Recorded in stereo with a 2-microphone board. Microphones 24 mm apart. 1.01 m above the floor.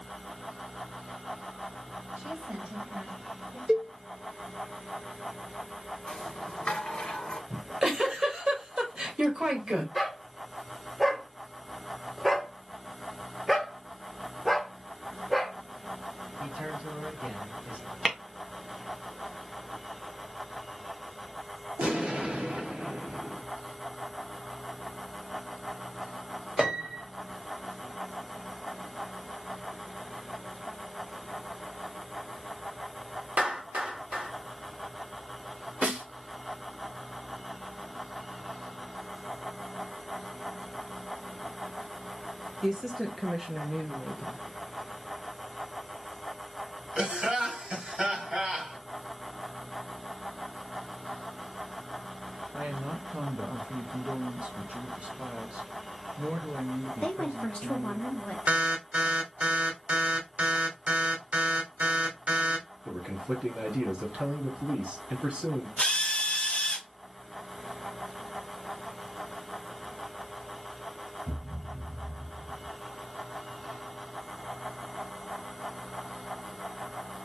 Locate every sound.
2.2 s a woman speaking: 70° right (ahead or behind), 2 m
3.7 s a cowbell: 40° right (ahead or behind), 1.6 m
6.1 s a rattle: 40° left (ahead or behind), 1.4 m
7.5 s a giggle: 40° right (ahead or behind), 1.4 m
9.9 s a dog barking: 10° left (ahead or behind), 0.9 m
16.4 s a man speaking: 70° right (ahead or behind), 2 m
18.1 s tapping: 25° right (ahead or behind), 1.4 m
21.8 s an explosion: 75° right (ahead or behind), 1.1 m
26.6 s a piano: 45° right (ahead or behind), 1.6 m
33.4 s a clap: 60° right (ahead or behind), 1.4 m
35.8 s a snare drum: 75° right (ahead or behind), 2 m
42.6 s a woman speaking: 15° right (ahead or behind), 0.6 m
47.0 s laughter: 50° right (ahead or behind), 2 m
52.5 s a woman speaking: 55° right (ahead or behind), 0.7 m
57.0 s a woman speaking: 55° left (ahead or behind), 0.6 m
58.5 s an alarm: 60° right (ahead or behind), 1.9 m
62.9 s a man speaking: 50° right (ahead or behind), 2 m
65.8 s a drill: 50° left (ahead or behind), 0.5 m
71.3 s a thud: 70° right (ahead or behind), 2 m